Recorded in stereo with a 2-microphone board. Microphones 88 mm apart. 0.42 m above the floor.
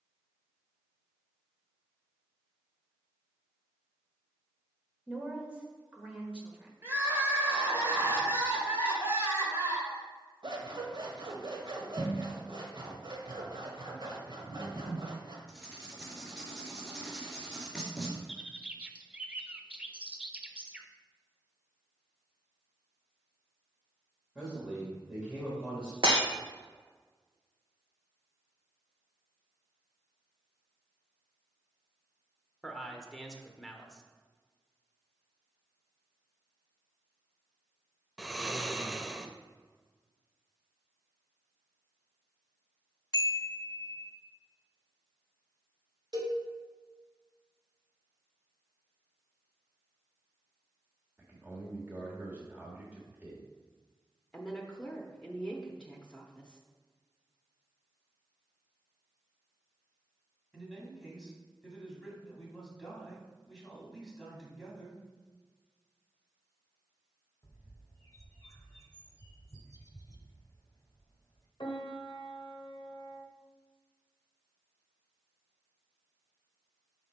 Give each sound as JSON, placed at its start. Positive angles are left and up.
{"t": 5.1, "sound": "a woman speaking", "side_deg": -15, "distance_m": 1.2}
{"t": 6.8, "sound": "crying", "side_deg": -25, "distance_m": 1.5}
{"t": 10.4, "sound": "scissors", "side_deg": -55, "distance_m": 1.2}
{"t": 15.5, "sound": "writing", "side_deg": 0, "distance_m": 2.5}
{"t": 18.3, "sound": "a bird", "side_deg": -10, "distance_m": 0.5}
{"t": 24.4, "sound": "a man speaking", "side_deg": -10, "distance_m": 1.9}
{"t": 26.0, "sound": "breaking glass", "side_deg": -60, "distance_m": 1.6}
{"t": 32.6, "sound": "a man speaking", "side_deg": 0, "distance_m": 0.9}
{"t": 38.2, "sound": "snoring", "side_deg": 0, "distance_m": 0.5}
{"t": 43.1, "sound": "a chime", "side_deg": 45, "distance_m": 0.6}
{"t": 46.1, "sound": "a cowbell", "side_deg": -55, "distance_m": 1.6}
{"t": 51.2, "sound": "a man speaking", "side_deg": -20, "distance_m": 1.3}
{"t": 54.3, "sound": "a woman speaking", "side_deg": 10, "distance_m": 0.8}
{"t": 60.5, "sound": "a man speaking", "side_deg": 0, "distance_m": 2.5}
{"t": 67.4, "sound": "a bird", "side_deg": 40, "distance_m": 0.9}
{"t": 71.6, "sound": "a piano", "side_deg": 55, "distance_m": 0.7}